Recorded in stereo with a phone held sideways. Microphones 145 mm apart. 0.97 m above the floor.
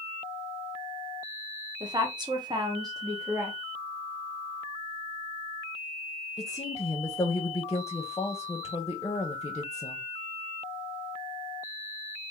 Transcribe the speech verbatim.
The facts were found to be correct. It seemed to him as though he would be guilty of falsehood toward the Earl if he did so.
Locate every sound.
1.8 s a woman speaking: 25° right (ahead or behind), 1.1 m; by 3.6 s 20° right (ahead or behind), 1.3 m
6.4 s a woman speaking: 25° left (ahead or behind), 0.6 m